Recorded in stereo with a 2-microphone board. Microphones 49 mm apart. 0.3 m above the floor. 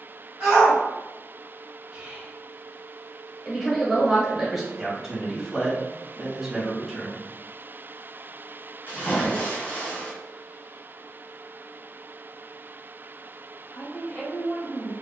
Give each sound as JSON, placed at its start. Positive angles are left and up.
{"t": 0.4, "sound": "a shout", "side_deg": 10, "distance_m": 1.8}
{"t": 1.9, "sound": "whispering", "side_deg": -10, "distance_m": 1.4}
{"t": 3.5, "sound": "a woman speaking", "side_deg": -5, "distance_m": 1.0}
{"t": 4.8, "sound": "a man speaking", "side_deg": 0, "distance_m": 1.4}
{"t": 8.9, "sound": "a splash", "side_deg": 40, "distance_m": 1.5}
{"t": 13.7, "sound": "a woman speaking", "side_deg": 30, "distance_m": 1.1}